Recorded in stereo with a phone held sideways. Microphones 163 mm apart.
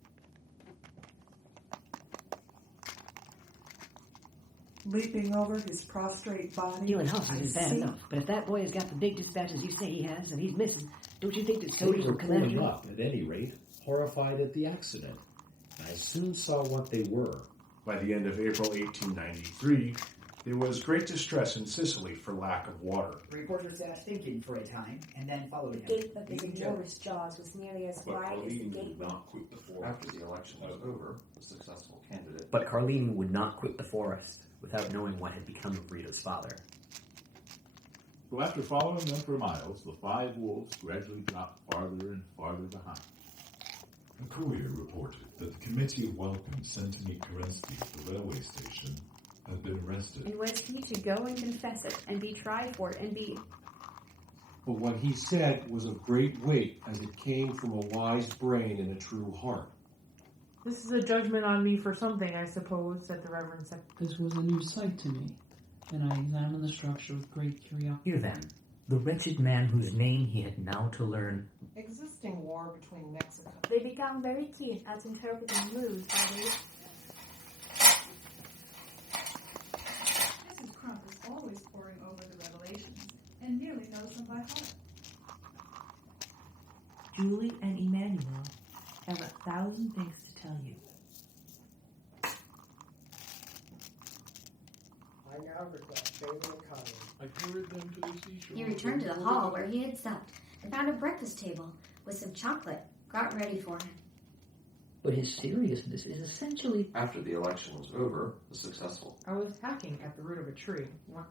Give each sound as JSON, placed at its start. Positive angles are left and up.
{"t": 4.8, "sound": "a woman speaking", "side_deg": -15, "distance_m": 0.7}
{"t": 6.9, "sound": "a man speaking", "side_deg": 5, "distance_m": 0.5}
{"t": 11.8, "sound": "a man speaking", "side_deg": 60, "distance_m": 0.8}
{"t": 17.9, "sound": "a man speaking", "side_deg": -5, "distance_m": 0.8}
{"t": 23.3, "sound": "a man speaking", "side_deg": -50, "distance_m": 1.3}
{"t": 25.7, "sound": "a woman speaking", "side_deg": -35, "distance_m": 1.3}
{"t": 28.1, "sound": "a man speaking", "side_deg": -55, "distance_m": 1.2}
{"t": 29.8, "sound": "a man speaking", "side_deg": -35, "distance_m": 0.8}
{"t": 32.5, "sound": "a man speaking", "side_deg": -15, "distance_m": 0.6}
{"t": 38.3, "sound": "a man speaking", "side_deg": -25, "distance_m": 1.3}
{"t": 44.2, "sound": "a man speaking", "side_deg": -40, "distance_m": 1.8}
{"t": 50.2, "sound": "a woman speaking", "side_deg": -15, "distance_m": 0.6}
{"t": 54.7, "sound": "a man speaking", "side_deg": -25, "distance_m": 1.1}
{"t": 60.6, "sound": "a woman speaking", "side_deg": -15, "distance_m": 0.7}
{"t": 64.0, "sound": "a woman speaking", "side_deg": -25, "distance_m": 1.1}
{"t": 68.0, "sound": "a man speaking", "side_deg": 15, "distance_m": 0.6}
{"t": 71.8, "sound": "a woman speaking", "side_deg": -40, "distance_m": 1.6}
{"t": 73.7, "sound": "a woman speaking", "side_deg": 15, "distance_m": 0.5}
{"t": 75.5, "sound": "cutlery clinking", "side_deg": -50, "distance_m": 1.3}
{"t": 80.4, "sound": "a woman speaking", "side_deg": -65, "distance_m": 1.4}
{"t": 87.1, "sound": "a woman speaking", "side_deg": -10, "distance_m": 0.6}
{"t": 92.2, "sound": "a drawer", "side_deg": -20, "distance_m": 0.6}
{"t": 95.2, "sound": "a man speaking", "side_deg": -65, "distance_m": 1.3}
{"t": 97.2, "sound": "a man speaking", "side_deg": -35, "distance_m": 1.1}
{"t": 98.5, "sound": "a woman speaking", "side_deg": 5, "distance_m": 1.0}
{"t": 105.0, "sound": "a man speaking", "side_deg": -30, "distance_m": 0.7}
{"t": 106.9, "sound": "a man speaking", "side_deg": 5, "distance_m": 1.1}
{"t": 109.2, "sound": "a man speaking", "side_deg": 5, "distance_m": 0.6}